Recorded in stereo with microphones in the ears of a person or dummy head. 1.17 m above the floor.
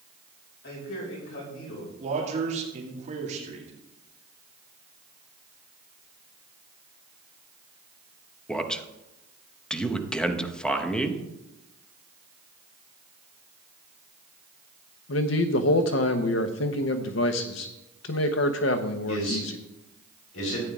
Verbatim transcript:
I appear incognito. Lodgers in Queer Street. What? Do you again defy me? But indeed, the whole time we are thinking of devices to make our traveling work is, easy. Is it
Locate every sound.
0.6 s a man speaking: 75° left (ahead or behind), 6 m; by 1.9 s 80° left, 6 m
2.0 s a man speaking: 50° right (ahead or behind), 2.5 m
8.5 s a man speaking: centre (ahead or behind), 1.1 m
15.1 s a man speaking: 75° left (ahead or behind), 1.0 m
19.1 s a man speaking: 85° left, 4.5 m